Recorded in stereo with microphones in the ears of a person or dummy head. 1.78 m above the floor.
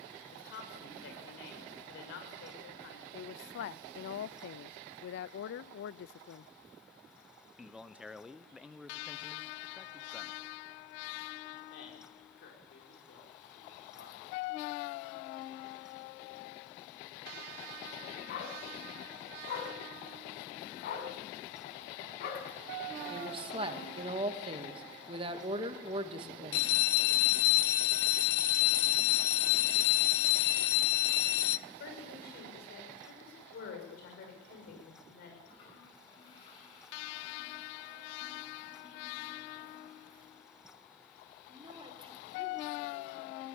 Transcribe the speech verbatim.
They would slap in all things, without order or discipline. Involuntarily, the angler's attention attracted Simon. They were slapped in all things, without order or discipline.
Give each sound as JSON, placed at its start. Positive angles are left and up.
{"t": 0.3, "sound": "a woman speaking", "side_deg": 75, "distance_m": 6.0}
{"t": 3.1, "sound": "a woman speaking", "side_deg": 65, "distance_m": 0.6}
{"t": 7.6, "sound": "a man speaking", "side_deg": -10, "distance_m": 0.9}
{"t": 11.7, "sound": "a man speaking", "side_deg": 80, "distance_m": 6.5}
{"t": 18.3, "sound": "a dog barking", "side_deg": 45, "distance_m": 6.5}
{"t": 23.1, "sound": "a woman speaking", "side_deg": -25, "distance_m": 2.5}
{"t": 26.5, "sound": "a bell", "side_deg": 35, "distance_m": 0.8}
{"t": 31.7, "sound": "a woman speaking", "side_deg": 55, "distance_m": 6.5}
{"t": 35.5, "sound": "a toilet flushing", "side_deg": 30, "distance_m": 9.5}
{"t": 41.5, "sound": "a woman speaking", "side_deg": -25, "distance_m": 4.5}